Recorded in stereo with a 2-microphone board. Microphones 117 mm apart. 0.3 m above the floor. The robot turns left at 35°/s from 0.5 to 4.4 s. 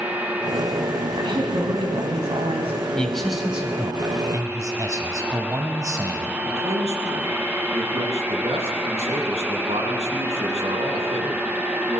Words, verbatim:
I hope nobody dies. Uh, the existence of God and his essence are one and the same. That is true. It gets the best and safest of modern speeches are all fake.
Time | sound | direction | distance
1.1 | a woman speaking | 50° right | 2 m
3.0 | a man speaking | 10° left | 1.4 m
6.4 | a man speaking | 60° right (ahead or behind) | 3 m